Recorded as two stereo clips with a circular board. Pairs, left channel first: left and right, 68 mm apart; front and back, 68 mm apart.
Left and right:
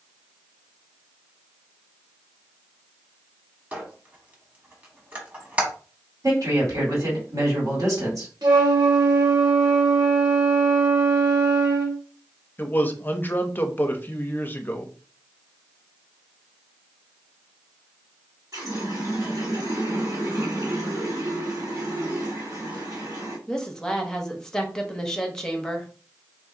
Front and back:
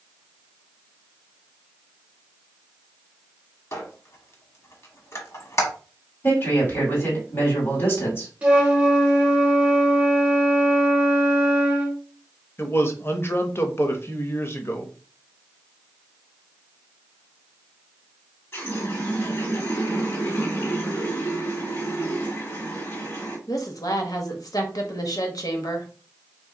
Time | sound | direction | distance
3.7 | a squeak | 25° right | 0.9 m
6.2 | a man speaking | 55° right | 2 m
8.4 | a flute | 110° right | 1.0 m
12.6 | a man speaking | 40° left | 0.6 m
18.5 | a running tap | 55° right | 2 m
23.5 | a woman speaking | 10° left | 0.9 m